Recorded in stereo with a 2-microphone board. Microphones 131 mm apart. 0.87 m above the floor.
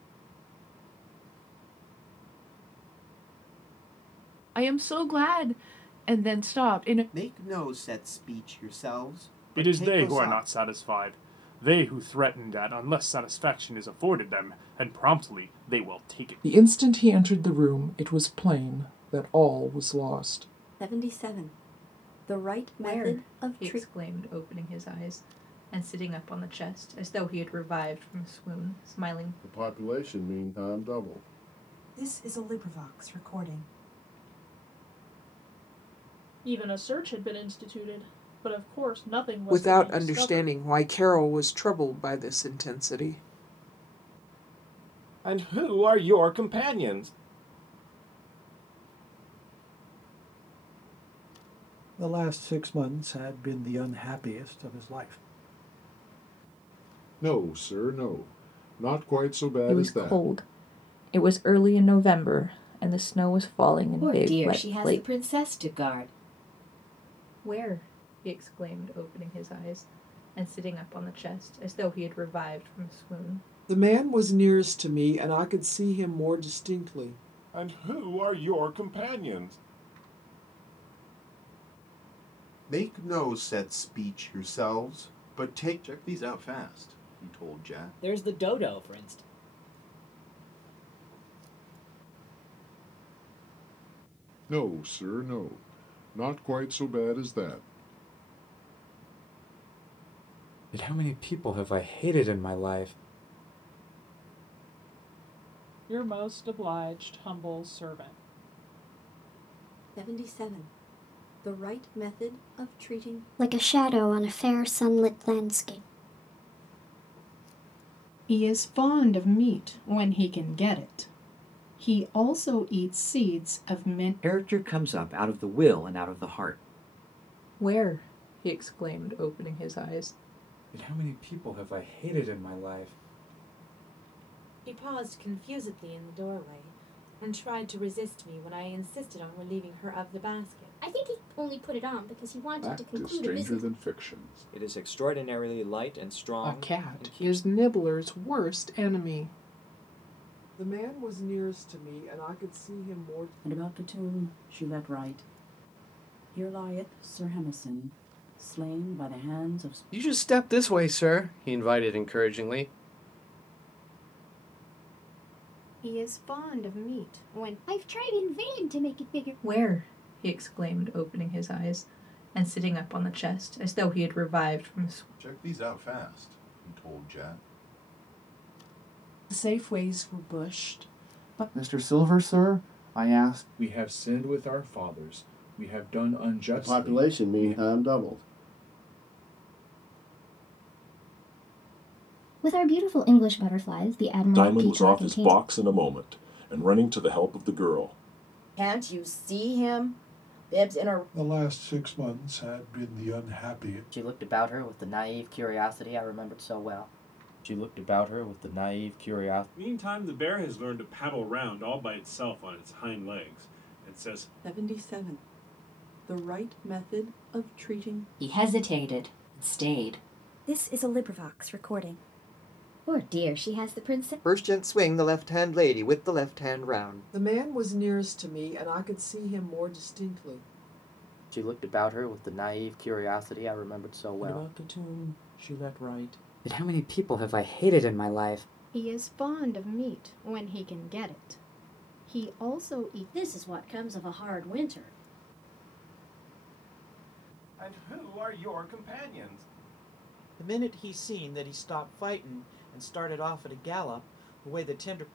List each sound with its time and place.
4.5 s a woman speaking: 10° right (ahead or behind), 0.6 m
7.1 s a man speaking: 5° left (ahead or behind), 0.7 m
9.6 s a man speaking: 35° right (ahead or behind), 0.5 m
16.4 s a woman speaking: 40° right (ahead or behind), 0.7 m
20.8 s a woman speaking: 15° left (ahead or behind), 0.8 m
22.8 s a woman speaking: 5° left (ahead or behind), 1.6 m
29.4 s a man speaking: 15° left (ahead or behind), 1.0 m
32.0 s a woman speaking: 20° right (ahead or behind), 2 m
36.5 s a woman speaking: 35° right (ahead or behind), 1.5 m
39.5 s a woman speaking: 25° left (ahead or behind), 0.5 m
45.2 s a man speaking: 45° right (ahead or behind), 0.6 m
52.0 s a man speaking: 20° right (ahead or behind), 0.7 m
57.2 s a man speaking: 25° left (ahead or behind), 0.9 m
59.7 s a woman speaking: 40° left (ahead or behind), 0.5 m
64.0 s a woman speaking: 50° right (ahead or behind), 1.4 m
67.4 s a woman speaking: 10° left (ahead or behind), 1.4 m
73.7 s a woman speaking: 60° right (ahead or behind), 0.8 m
77.5 s a man speaking: 50° right (ahead or behind), 0.7 m
82.7 s a man speaking: 25° left (ahead or behind), 1.0 m
85.8 s a man speaking: 5° left (ahead or behind), 1.6 m
88.0 s a man speaking: 55° left (ahead or behind), 0.6 m
94.5 s a man speaking: 10° right (ahead or behind), 0.6 m
100.7 s a man speaking: 40° left (ahead or behind), 0.7 m
105.9 s a woman speaking: 40° right (ahead or behind), 0.8 m
110.0 s a woman speaking: 25° left (ahead or behind), 1.9 m
113.4 s a woman speaking: centre (ahead or behind), 0.5 m
118.3 s a woman speaking: 50° left (ahead or behind), 0.9 m
124.2 s a man speaking: 15° right (ahead or behind), 0.8 m
127.6 s a woman speaking: 35° left (ahead or behind), 0.7 m
130.7 s a man speaking: 35° right (ahead or behind), 1.3 m
134.7 s a woman speaking: 50° right (ahead or behind), 1.2 m
140.8 s a woman speaking: 25° right (ahead or behind), 1.5 m
142.6 s a man speaking: 25° right (ahead or behind), 0.9 m
144.5 s a man speaking: 40° left (ahead or behind), 0.6 m
146.4 s a woman speaking: 30° left (ahead or behind), 0.7 m
150.6 s a woman speaking: 20° left (ahead or behind), 1.2 m
153.4 s a woman speaking: 15° right (ahead or behind), 1.2 m
159.9 s a man speaking: 5° left (ahead or behind), 0.5 m
165.8 s a woman speaking: 15° left (ahead or behind), 0.8 m
167.7 s a man speaking: 25° left (ahead or behind), 0.5 m
169.4 s a woman speaking: 5° left (ahead or behind), 1.4 m
175.2 s a man speaking: 20° right (ahead or behind), 1.9 m
179.3 s a woman speaking: 35° left (ahead or behind), 1.4 m
181.6 s a man speaking: 30° right (ahead or behind), 0.9 m
183.6 s a man speaking: 50° right (ahead or behind), 0.8 m
186.6 s a man speaking: 40° right (ahead or behind), 1.0 m
192.4 s a woman speaking: 30° left (ahead or behind), 1.5 m
194.3 s a man speaking: 40° right (ahead or behind), 0.8 m
198.6 s a woman speaking: 25° right (ahead or behind), 1.7 m
201.1 s a man speaking: 20° right (ahead or behind), 2.0 m
203.9 s a man speaking: 30° left (ahead or behind), 1.2 m
207.4 s a man speaking: 60° left (ahead or behind), 0.7 m
209.6 s a man speaking: 20° right (ahead or behind), 1.7 m
214.4 s a woman speaking: 10° right (ahead or behind), 1.1 m
218.2 s a woman speaking: 40° right (ahead or behind), 1.6 m
220.5 s a woman speaking: 10° right (ahead or behind), 0.7 m
222.9 s a woman speaking: 35° right (ahead or behind), 0.5 m
224.2 s a woman speaking: 25° left (ahead or behind), 0.6 m
227.1 s a woman speaking: 30° right (ahead or behind), 1.6 m
231.3 s a man speaking: 30° left (ahead or behind), 0.5 m
234.2 s a woman speaking: 35° left (ahead or behind), 0.8 m
236.4 s a man speaking: 30° left (ahead or behind), 0.6 m
238.7 s a woman speaking: 10° right (ahead or behind), 0.6 m
243.1 s a woman speaking: 5° right (ahead or behind), 1.6 m
247.6 s a man speaking: 20° right (ahead or behind), 2 m
250.4 s a man speaking: 30° left (ahead or behind), 0.9 m